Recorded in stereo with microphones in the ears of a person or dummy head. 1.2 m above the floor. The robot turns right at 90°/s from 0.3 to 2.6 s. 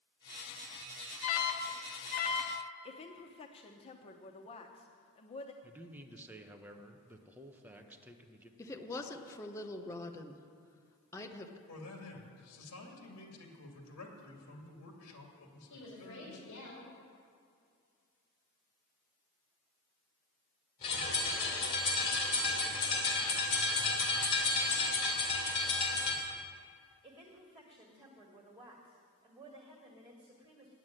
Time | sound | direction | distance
1.2 | an alarm | 40° left | 1.0 m
2.9 | a woman speaking | 30° left (ahead or behind) | 1.0 m
5.6 | a man speaking | 10° right (ahead or behind) | 1.0 m
8.6 | a woman speaking | 15° left (ahead or behind) | 0.9 m
11.7 | a man speaking | 75° left (ahead or behind) | 2.5 m
15.7 | a woman speaking | 70° left (ahead or behind) | 3 m
20.8 | a bird | 30° left (ahead or behind) | 2.5 m
27.0 | a woman speaking | 15° right (ahead or behind) | 1.4 m